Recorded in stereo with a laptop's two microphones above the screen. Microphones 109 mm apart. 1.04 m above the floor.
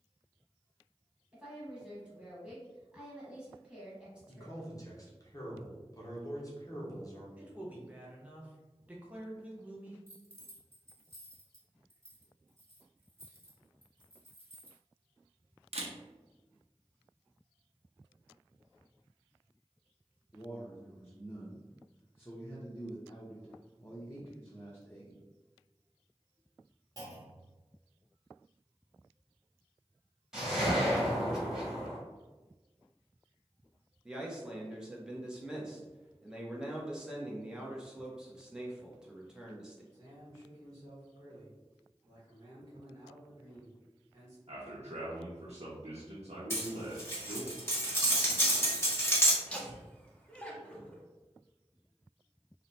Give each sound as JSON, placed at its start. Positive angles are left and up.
{"t": 1.3, "sound": "a woman speaking", "side_deg": -10, "distance_m": 1.0}
{"t": 4.3, "sound": "a man speaking", "side_deg": 30, "distance_m": 0.9}
{"t": 7.4, "sound": "a man speaking", "side_deg": -15, "distance_m": 0.7}
{"t": 10.1, "sound": "keys jangling", "side_deg": -30, "distance_m": 1.7}
{"t": 15.7, "sound": "a camera shutter", "side_deg": -70, "distance_m": 0.6}
{"t": 20.3, "sound": "a man speaking", "side_deg": 25, "distance_m": 0.8}
{"t": 27.0, "sound": "a clunk", "side_deg": -35, "distance_m": 1.2}
{"t": 30.3, "sound": "a whoosh", "side_deg": -5, "distance_m": 1.7}
{"t": 34.0, "sound": "a man speaking", "side_deg": -5, "distance_m": 0.9}
{"t": 39.9, "sound": "a man speaking", "side_deg": -30, "distance_m": 1.3}
{"t": 44.5, "sound": "a man speaking", "side_deg": -70, "distance_m": 0.7}
{"t": 46.5, "sound": "cutlery clinking", "side_deg": 20, "distance_m": 1.1}
{"t": 49.4, "sound": "laughter", "side_deg": 10, "distance_m": 0.7}